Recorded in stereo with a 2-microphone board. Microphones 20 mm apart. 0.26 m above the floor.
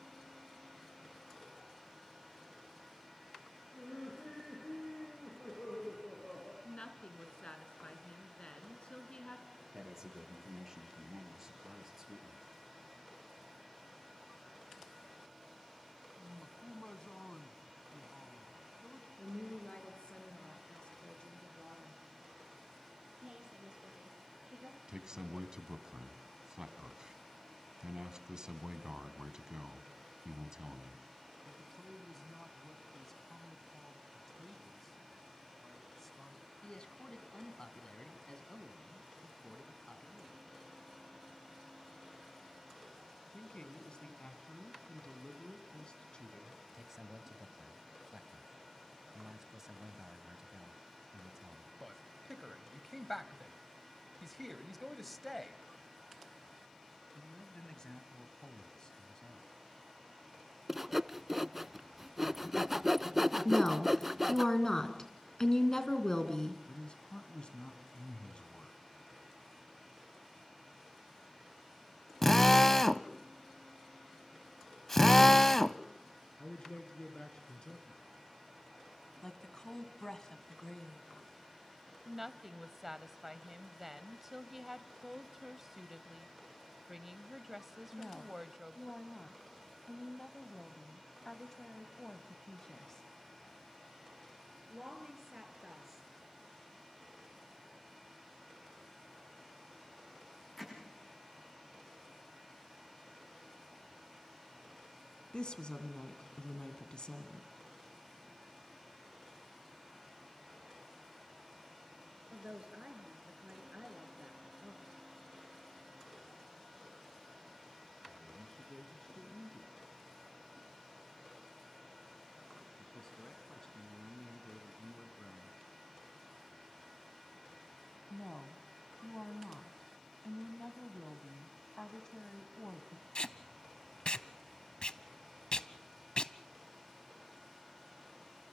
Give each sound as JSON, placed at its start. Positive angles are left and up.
{"t": 3.7, "sound": "laughter", "side_deg": 75, "distance_m": 10.0}
{"t": 6.6, "sound": "a woman speaking", "side_deg": 60, "distance_m": 3.0}
{"t": 9.7, "sound": "a man speaking", "side_deg": -20, "distance_m": 4.5}
{"t": 16.2, "sound": "a man speaking", "side_deg": 55, "distance_m": 1.6}
{"t": 19.2, "sound": "a woman speaking", "side_deg": 70, "distance_m": 4.5}
{"t": 23.2, "sound": "a woman speaking", "side_deg": -50, "distance_m": 3.5}
{"t": 24.9, "sound": "a man speaking", "side_deg": -40, "distance_m": 2.5}
{"t": 31.4, "sound": "a man speaking", "side_deg": 10, "distance_m": 1.8}
{"t": 36.6, "sound": "a man speaking", "side_deg": 45, "distance_m": 2.5}
{"t": 43.3, "sound": "a man speaking", "side_deg": 55, "distance_m": 3.0}
{"t": 46.7, "sound": "a man speaking", "side_deg": -25, "distance_m": 1.5}
{"t": 51.8, "sound": "a man speaking", "side_deg": 5, "distance_m": 1.5}
{"t": 57.1, "sound": "a man speaking", "side_deg": 40, "distance_m": 1.6}
{"t": 60.7, "sound": "sawing", "side_deg": -15, "distance_m": 0.5}
{"t": 63.5, "sound": "a woman speaking", "side_deg": 30, "distance_m": 2.5}
{"t": 66.7, "sound": "a man speaking", "side_deg": 55, "distance_m": 1.9}
{"t": 72.2, "sound": "a drill", "side_deg": 20, "distance_m": 0.7}
{"t": 76.4, "sound": "a man speaking", "side_deg": 50, "distance_m": 3.0}
{"t": 79.2, "sound": "a woman speaking", "side_deg": 35, "distance_m": 2.5}
{"t": 82.0, "sound": "a woman speaking", "side_deg": -15, "distance_m": 1.0}
{"t": 87.9, "sound": "a woman speaking", "side_deg": 25, "distance_m": 1.3}
{"t": 94.7, "sound": "a woman speaking", "side_deg": -20, "distance_m": 5.0}
{"t": 100.6, "sound": "hammering", "side_deg": 15, "distance_m": 9.5}
{"t": 105.3, "sound": "a woman speaking", "side_deg": 55, "distance_m": 2.0}
{"t": 112.3, "sound": "a woman speaking", "side_deg": -70, "distance_m": 4.5}
{"t": 118.1, "sound": "a man speaking", "side_deg": 20, "distance_m": 3.0}
{"t": 122.8, "sound": "a man speaking", "side_deg": 40, "distance_m": 1.8}
{"t": 128.1, "sound": "a woman speaking", "side_deg": 35, "distance_m": 1.4}
{"t": 133.2, "sound": "tape being pulled", "side_deg": 55, "distance_m": 0.6}